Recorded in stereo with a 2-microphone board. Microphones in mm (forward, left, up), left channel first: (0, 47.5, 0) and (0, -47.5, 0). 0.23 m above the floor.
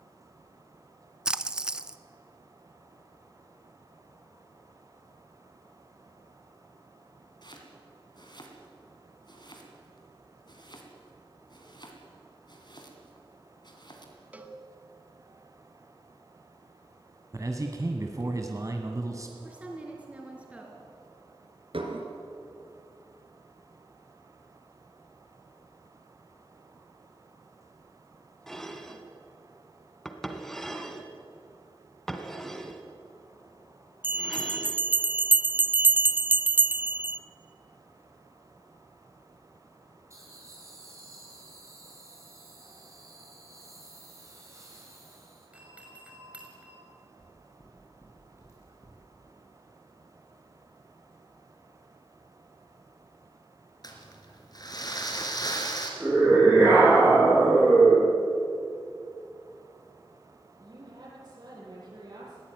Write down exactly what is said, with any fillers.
But as he came before his line, a little... For some minutes, no one spoke. You haven't satisfied my curiosity.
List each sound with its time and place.
1.2 s a splash: 10° right (ahead or behind), 0.6 m
7.4 s chopping: 55° left (ahead or behind), 2.5 m
14.3 s a cowbell: 15° right (ahead or behind), 1.3 m
17.3 s a man speaking: 35° right (ahead or behind), 1.5 m
19.4 s a woman speaking: 15° right (ahead or behind), 4 m
21.7 s dishes clattering: 70° right (ahead or behind), 2.5 m
28.5 s dishes clattering: 5° left (ahead or behind), 1.5 m
34.0 s a bell: 20° right (ahead or behind), 0.6 m
40.1 s laughter: 30° right (ahead or behind), 2 m
45.5 s a doorbell: 15° right (ahead or behind), 6 m
47.2 s footsteps: 40° left (ahead or behind), 6 m; by 49.0 s 25° left (ahead or behind), 6 m
53.8 s crumpling: 45° left (ahead or behind), 3 m
56.0 s a scream: 20° right (ahead or behind), 9.5 m
60.6 s a woman speaking: 50° right (ahead or behind), 7.5 m